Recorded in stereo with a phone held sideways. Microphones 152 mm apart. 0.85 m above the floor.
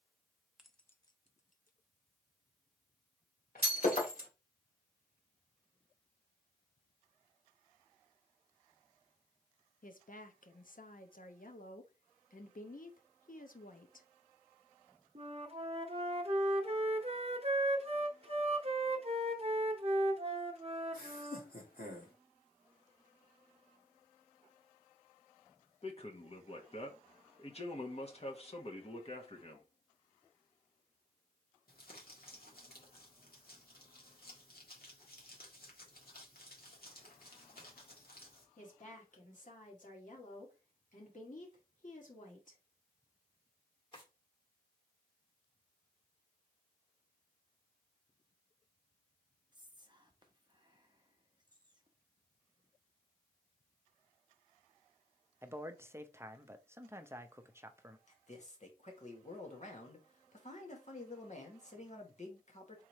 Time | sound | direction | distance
0.6 | keys jangling | 5° right (ahead or behind) | 0.7 m
3.6 | breaking glass | 75° left (ahead or behind) | 2.0 m
9.8 | a woman speaking | 65° left (ahead or behind) | 0.7 m
15.2 | a flute | 40° right (ahead or behind) | 0.6 m
20.9 | laughter | 70° left (ahead or behind) | 2 m
25.8 | a man speaking | 40° left (ahead or behind) | 1.0 m
31.7 | crumpling | 75° left (ahead or behind) | 1.6 m
38.6 | a woman speaking | 60° left (ahead or behind) | 1.8 m
43.9 | a drawer | 35° left (ahead or behind) | 1.5 m
49.5 | whispering | 30° right (ahead or behind) | 1.0 m
55.4 | a man speaking | 15° right (ahead or behind) | 0.5 m
58.1 | a man speaking | 50° left (ahead or behind) | 1.5 m